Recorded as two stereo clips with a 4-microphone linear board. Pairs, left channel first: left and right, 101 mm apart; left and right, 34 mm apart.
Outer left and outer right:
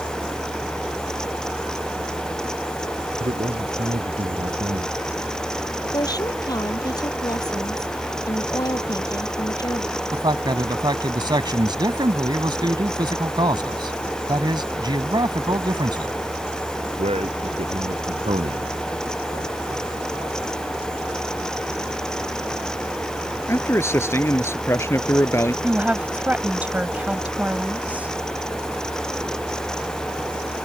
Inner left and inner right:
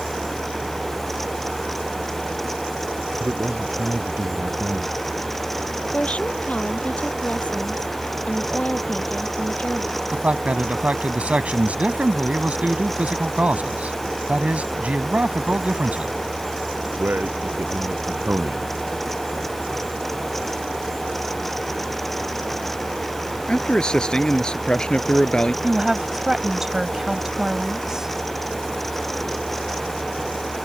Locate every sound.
3.2 s a man speaking: 75° right (ahead or behind)
5.9 s a woman speaking: 40° left (ahead or behind)
10.1 s a man speaking: 45° right (ahead or behind)
17.0 s a man speaking: 80° right
23.5 s a man speaking: 25° left (ahead or behind)
25.6 s a woman speaking: 15° right (ahead or behind)